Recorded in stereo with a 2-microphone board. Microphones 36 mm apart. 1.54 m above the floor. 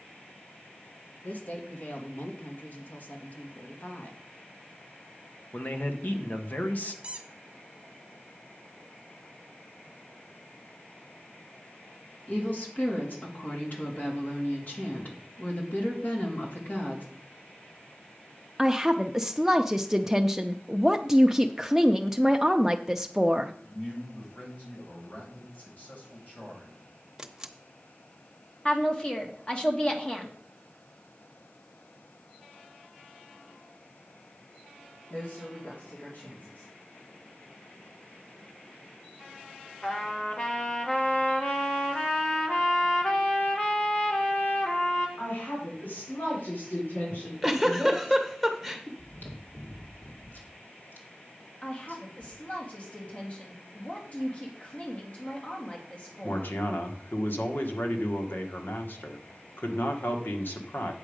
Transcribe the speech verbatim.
This date prevailed in many countries until seventeen thirty-five, when they had eaten a very evil spirits, according to a Babylonian chant, were the bitter venom of the gods. I haven't the slightest intention. What do you keep clinging to my arm like this for? Knew the frenzy of a rapid, successful charge. Have no fear. I shall be at hand. No, sir, we got to take our chances. I haven't the slightest intention. I haven't the slightest intention. What do you keep clinging to my arm like this for? Morgiana, who was always ready to obey her master, could not help being surprised.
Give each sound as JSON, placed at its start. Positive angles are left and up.
{"t": 1.2, "sound": "a woman speaking", "side_deg": 55, "distance_m": 2.0}
{"t": 5.5, "sound": "a man speaking", "side_deg": 55, "distance_m": 1.4}
{"t": 7.0, "sound": "a squeak", "side_deg": -35, "distance_m": 0.9}
{"t": 12.3, "sound": "a woman speaking", "side_deg": 60, "distance_m": 3.5}
{"t": 18.6, "sound": "a woman speaking", "side_deg": -15, "distance_m": 0.5}
{"t": 23.6, "sound": "a man speaking", "side_deg": 50, "distance_m": 7.0}
{"t": 27.2, "sound": "a camera shutter", "side_deg": -20, "distance_m": 0.8}
{"t": 28.6, "sound": "a woman speaking", "side_deg": 30, "distance_m": 1.8}
{"t": 35.1, "sound": "a woman speaking", "side_deg": 60, "distance_m": 3.0}
{"t": 39.8, "sound": "a trumpet", "side_deg": 30, "distance_m": 1.3}
{"t": 45.2, "sound": "a woman speaking", "side_deg": 75, "distance_m": 5.0}
{"t": 47.1, "sound": "a giggle", "side_deg": 5, "distance_m": 1.5}
{"t": 49.0, "sound": "chewing", "side_deg": 65, "distance_m": 2.5}
{"t": 51.6, "sound": "a woman speaking", "side_deg": 40, "distance_m": 2.5}
{"t": 56.2, "sound": "a man speaking", "side_deg": 75, "distance_m": 1.5}